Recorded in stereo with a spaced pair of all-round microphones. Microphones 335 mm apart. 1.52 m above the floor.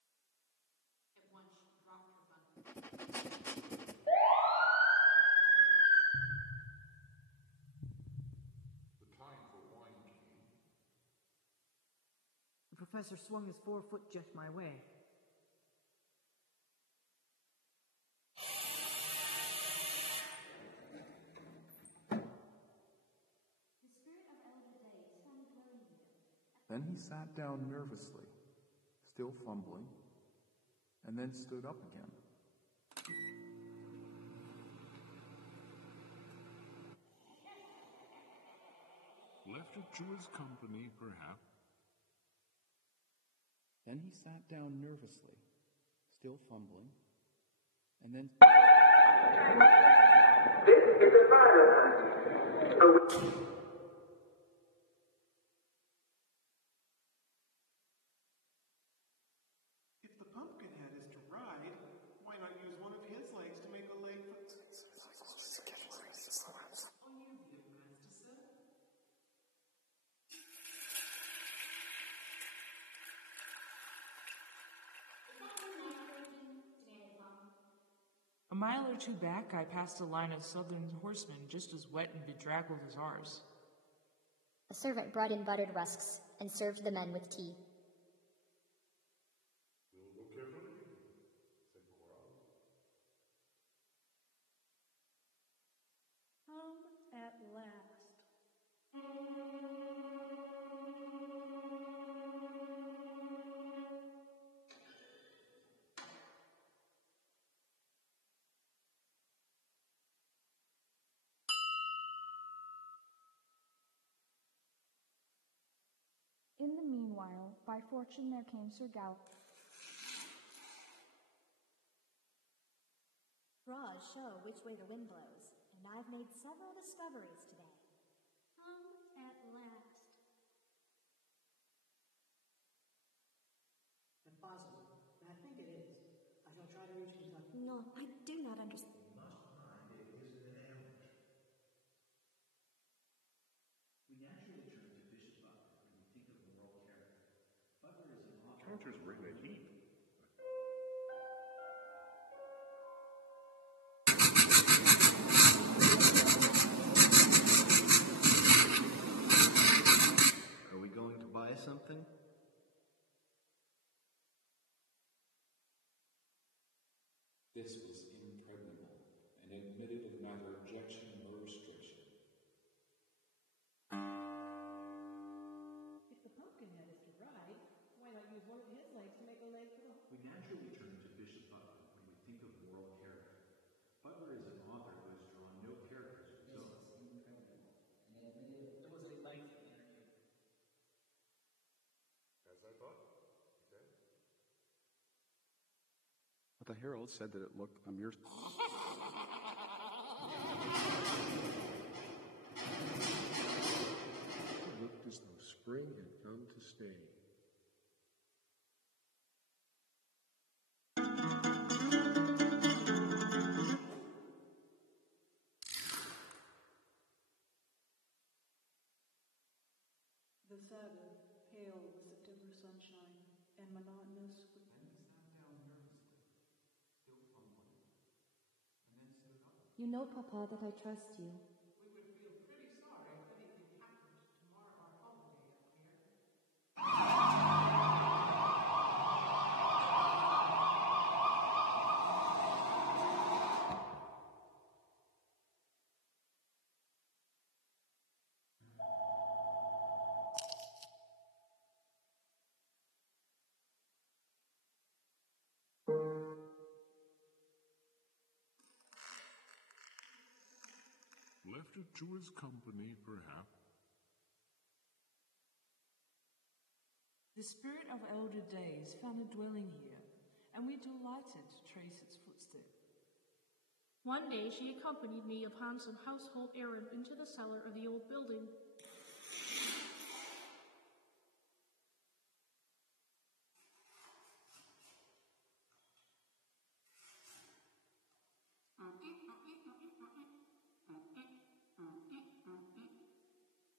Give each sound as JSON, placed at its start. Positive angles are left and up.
{"t": 1.1, "sound": "a woman speaking", "side_deg": 60, "distance_m": 4.5}
{"t": 2.6, "sound": "breathing", "side_deg": 5, "distance_m": 1.0}
{"t": 4.1, "sound": "a siren", "side_deg": 20, "distance_m": 9.0}
{"t": 6.1, "sound": "an explosion", "side_deg": 80, "distance_m": 0.9}
{"t": 9.0, "sound": "a man speaking", "side_deg": -5, "distance_m": 5.0}
{"t": 12.7, "sound": "a man speaking", "side_deg": 50, "distance_m": 0.6}
{"t": 18.4, "sound": "a drill", "side_deg": -15, "distance_m": 3.5}
{"t": 20.3, "sound": "a sliding door", "side_deg": 30, "distance_m": 0.7}
{"t": 23.8, "sound": "a woman speaking", "side_deg": 80, "distance_m": 3.0}
{"t": 26.7, "sound": "a man speaking", "side_deg": 10, "distance_m": 1.3}
{"t": 32.9, "sound": "a microwave", "side_deg": -55, "distance_m": 0.6}
{"t": 37.1, "sound": "laughter", "side_deg": -85, "distance_m": 9.0}
{"t": 39.5, "sound": "a man speaking", "side_deg": 60, "distance_m": 0.6}
{"t": 43.9, "sound": "a man speaking", "side_deg": -25, "distance_m": 0.6}
{"t": 48.4, "sound": "a fire alarm", "side_deg": 35, "distance_m": 0.9}
{"t": 53.1, "sound": "a gunshot", "side_deg": -70, "distance_m": 4.0}
{"t": 60.0, "sound": "a man speaking", "side_deg": -75, "distance_m": 3.0}
{"t": 64.5, "sound": "whispering", "side_deg": -10, "distance_m": 0.7}
{"t": 67.0, "sound": "a woman speaking", "side_deg": 50, "distance_m": 6.5}
{"t": 70.3, "sound": "frying", "side_deg": 5, "distance_m": 1.6}
{"t": 75.3, "sound": "a woman speaking", "side_deg": -20, "distance_m": 7.5}
{"t": 78.5, "sound": "a woman speaking", "side_deg": -70, "distance_m": 1.0}
{"t": 84.7, "sound": "a woman speaking", "side_deg": -10, "distance_m": 0.9}
{"t": 89.9, "sound": "a man speaking", "side_deg": -10, "distance_m": 6.5}
{"t": 96.5, "sound": "a woman speaking", "side_deg": 5, "distance_m": 2.5}
{"t": 98.9, "sound": "a violin", "side_deg": 65, "distance_m": 4.5}
{"t": 104.7, "sound": "a clunk", "side_deg": 55, "distance_m": 5.0}
{"t": 111.5, "sound": "a bell", "side_deg": 45, "distance_m": 1.5}
{"t": 116.6, "sound": "a woman speaking", "side_deg": -80, "distance_m": 0.5}
{"t": 119.3, "sound": "chopping", "side_deg": 55, "distance_m": 3.0}
{"t": 123.7, "sound": "a woman speaking", "side_deg": 15, "distance_m": 1.8}
{"t": 128.6, "sound": "a woman speaking", "side_deg": 55, "distance_m": 2.5}
{"t": 134.2, "sound": "a man speaking", "side_deg": -10, "distance_m": 5.0}
{"t": 137.5, "sound": "a woman speaking", "side_deg": 45, "distance_m": 1.5}
{"t": 138.9, "sound": "a man speaking", "side_deg": 35, "distance_m": 8.0}
{"t": 144.1, "sound": "a man speaking", "side_deg": 45, "distance_m": 4.0}
{"t": 148.5, "sound": "a man speaking", "side_deg": -35, "distance_m": 2.0}
{"t": 150.4, "sound": "a piano", "side_deg": -35, "distance_m": 9.5}
{"t": 154.1, "sound": "writing", "side_deg": -55, "distance_m": 0.7}
{"t": 160.7, "sound": "a man speaking", "side_deg": 55, "distance_m": 1.2}
{"t": 167.6, "sound": "a man speaking", "side_deg": 25, "distance_m": 4.5}
{"t": 173.9, "sound": "a guitar", "side_deg": 5, "distance_m": 0.8}
{"t": 176.1, "sound": "a man speaking", "side_deg": 25, "distance_m": 2.5}
{"t": 180.1, "sound": "a man speaking", "side_deg": -60, "distance_m": 3.0}
{"t": 186.5, "sound": "a man speaking", "side_deg": -35, "distance_m": 8.0}
{"t": 188.8, "sound": "a man speaking", "side_deg": 15, "distance_m": 8.0}
{"t": 192.4, "sound": "a man speaking", "side_deg": -5, "distance_m": 4.5}
{"t": 196.6, "sound": "a man speaking", "side_deg": -5, "distance_m": 0.6}
{"t": 198.2, "sound": "laughter", "side_deg": 65, "distance_m": 1.6}
{"t": 200.2, "sound": "breathing", "side_deg": -85, "distance_m": 9.0}
{"t": 204.7, "sound": "a man speaking", "side_deg": -45, "distance_m": 1.2}
{"t": 211.0, "sound": "a guitar", "side_deg": -35, "distance_m": 1.1}
{"t": 213.9, "sound": "a whoosh", "side_deg": -5, "distance_m": 4.5}
{"t": 215.6, "sound": "crushing", "side_deg": -70, "distance_m": 4.5}
{"t": 220.4, "sound": "a woman speaking", "side_deg": -5, "distance_m": 4.0}
{"t": 224.7, "sound": "a man speaking", "side_deg": -80, "distance_m": 5.5}
{"t": 229.8, "sound": "a woman speaking", "side_deg": -15, "distance_m": 1.1}
{"t": 231.8, "sound": "a woman speaking", "side_deg": -60, "distance_m": 8.0}
{"t": 236.8, "sound": "a siren", "side_deg": -45, "distance_m": 3.0}
{"t": 243.7, "sound": "a cupboard door", "side_deg": 30, "distance_m": 1.2}
{"t": 248.6, "sound": "a phone ringing", "side_deg": 35, "distance_m": 5.0}
{"t": 250.4, "sound": "a crack", "side_deg": -45, "distance_m": 1.0}
{"t": 255.9, "sound": "a piano", "side_deg": -10, "distance_m": 1.0}
{"t": 258.6, "sound": "a squeak", "side_deg": -55, "distance_m": 3.5}
{"t": 261.4, "sound": "a man speaking", "side_deg": 55, "distance_m": 0.6}
{"t": 267.4, "sound": "a woman speaking", "side_deg": 75, "distance_m": 1.5}
{"t": 274.1, "sound": "a woman speaking", "side_deg": 55, "distance_m": 1.4}
{"t": 278.8, "sound": "chopping", "side_deg": -30, "distance_m": 5.5}
{"t": 283.6, "sound": "tearing paper", "side_deg": -55, "distance_m": 7.0}
{"t": 288.8, "sound": "a squeak", "side_deg": -55, "distance_m": 2.5}